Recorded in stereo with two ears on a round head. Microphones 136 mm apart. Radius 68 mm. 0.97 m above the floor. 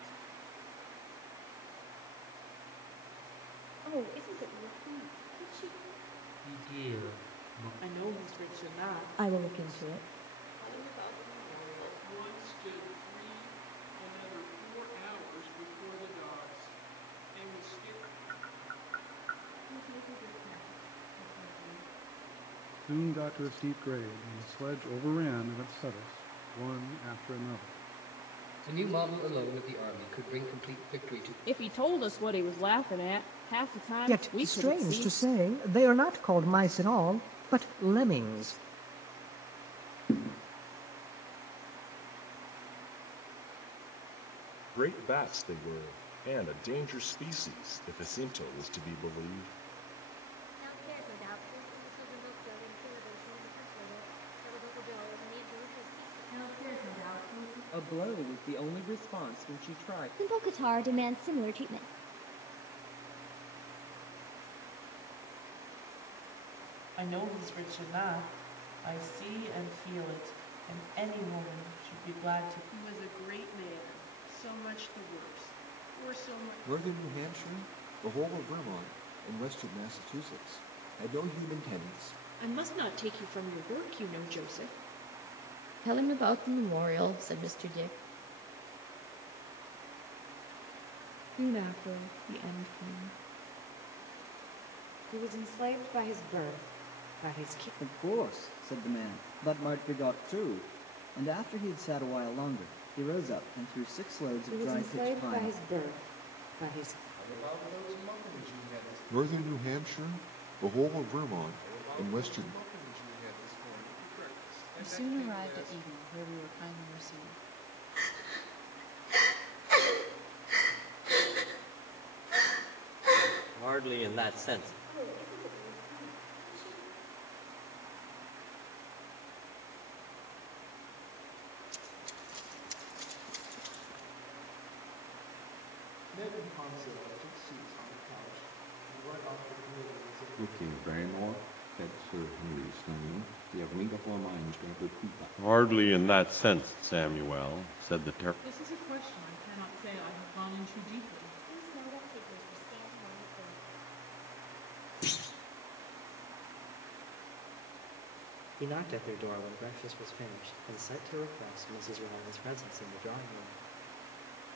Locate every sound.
3.9 s a woman speaking: 30° right (ahead or behind), 1.7 m; by 6.0 s 65° right (ahead or behind), 3.5 m
6.4 s a man speaking: 45° right (ahead or behind), 4.5 m
7.8 s a woman speaking: 60° right (ahead or behind), 3 m
9.2 s a woman speaking: 35° right (ahead or behind), 1.4 m
10.6 s a woman speaking: 50° left (ahead or behind), 2.5 m
12.0 s a woman speaking: 85° right, 7.5 m
18.0 s tapping: 75° right (ahead or behind), 2 m
19.7 s a woman speaking: 70° right (ahead or behind), 9.5 m
22.9 s a man speaking: 15° right (ahead or behind), 0.7 m
28.7 s a man speaking: 65° right (ahead or behind), 4 m
31.5 s a woman speaking: 30° left (ahead or behind), 0.7 m
34.1 s a man speaking: 20° right (ahead or behind), 0.5 m
40.1 s a thud: 5° left (ahead or behind), 2.5 m
44.8 s a man speaking: 50° left (ahead or behind), 1.2 m
50.6 s a woman speaking: 70° right (ahead or behind), 2.5 m
56.3 s a woman speaking: 80° right, 7.5 m
57.7 s a woman speaking: 15° left (ahead or behind), 1.3 m
60.2 s a woman speaking: 45° right (ahead or behind), 0.6 m
67.0 s a woman speaking: 50° right (ahead or behind), 5 m
72.7 s a woman speaking: 55° left (ahead or behind), 2.5 m
76.7 s a man speaking: 35° right (ahead or behind), 1.5 m
82.4 s a woman speaking: 55° right (ahead or behind), 3 m
85.8 s a woman speaking: 60° right (ahead or behind), 1.1 m
91.4 s a woman speaking: 40° right (ahead or behind), 1.3 m
95.1 s a woman speaking: 50° right (ahead or behind), 2.5 m
97.8 s a man speaking: 20° left (ahead or behind), 1.3 m
104.5 s a woman speaking: 35° right (ahead or behind), 3 m
107.1 s a man speaking: 80° right, 6.5 m
109.1 s a man speaking: 35° right (ahead or behind), 1.0 m
111.5 s a man speaking: 75° right (ahead or behind), 5 m
114.8 s a woman speaking: 25° right (ahead or behind), 1.3 m
118.0 s crying: 75° right (ahead or behind), 4 m
123.6 s a man speaking: 20° right (ahead or behind), 2.5 m
124.9 s a woman speaking: 65° right (ahead or behind), 5.5 m
131.7 s running footsteps: 45° right (ahead or behind), 3 m; by 134.1 s 10° right (ahead or behind), 5 m
136.1 s a man speaking: 25° right (ahead or behind), 7 m
140.4 s a man speaking: 55° right (ahead or behind), 1.8 m
145.4 s a man speaking: 10° left (ahead or behind), 0.7 m
148.4 s a woman speaking: 80° right, 3.5 m
151.5 s a woman speaking: 35° right (ahead or behind), 4.5 m
155.0 s a clunk: 25° left (ahead or behind), 2 m
158.6 s a man speaking: 60° right (ahead or behind), 2.5 m